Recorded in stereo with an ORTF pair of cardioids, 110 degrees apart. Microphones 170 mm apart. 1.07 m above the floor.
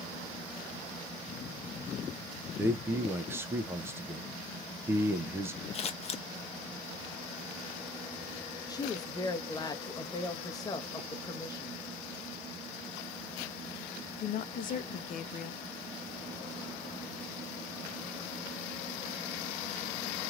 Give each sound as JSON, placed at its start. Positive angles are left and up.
{"t": 2.6, "sound": "a man speaking", "azimuth_deg": -15, "distance_m": 0.6}
{"t": 5.7, "sound": "scissors", "azimuth_deg": 35, "distance_m": 0.7}
{"t": 8.7, "sound": "a woman speaking", "azimuth_deg": 20, "distance_m": 1.0}
{"t": 14.2, "sound": "a woman speaking", "azimuth_deg": 50, "distance_m": 0.6}